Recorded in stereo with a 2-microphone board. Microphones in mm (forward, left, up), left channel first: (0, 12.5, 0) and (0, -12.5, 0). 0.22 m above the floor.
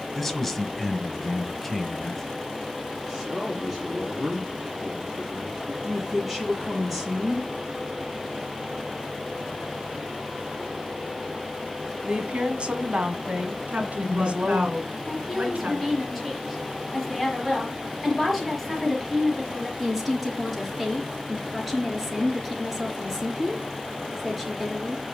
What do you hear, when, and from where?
0.1 s a man speaking: 10° left (ahead or behind), 1.1 m
3.1 s a man speaking: 10° right (ahead or behind), 3 m
5.8 s a woman speaking: 5° right (ahead or behind), 5 m
12.0 s a woman speaking: 40° right (ahead or behind), 1.4 m
13.7 s a woman speaking: 60° right (ahead or behind), 2 m
15.1 s a woman speaking: 5° left (ahead or behind), 3.5 m
19.8 s a woman speaking: 5° right (ahead or behind), 3 m